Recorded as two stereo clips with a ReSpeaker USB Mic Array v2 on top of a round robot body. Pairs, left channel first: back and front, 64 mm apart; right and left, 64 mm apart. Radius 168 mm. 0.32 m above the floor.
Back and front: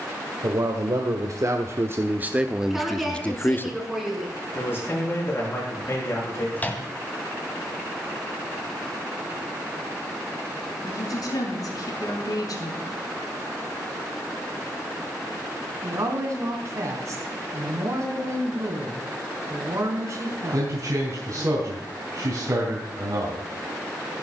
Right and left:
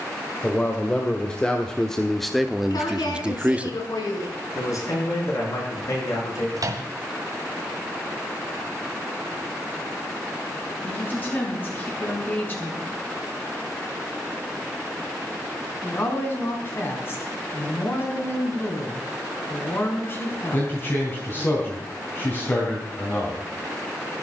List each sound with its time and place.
0.4 s a man speaking: 20° right, 2.5 m; by 3.7 s 150° left, 1.5 m
2.7 s a woman speaking: 85° right, 4.5 m
4.5 s a man speaking: 125° right, 8.5 m
6.6 s a microwave: 115° left, 2 m
10.8 s a woman speaking: 150° right, 6.5 m
15.8 s a woman speaking: 40° right, 4.5 m
20.5 s a man speaking: 35° right, 3.5 m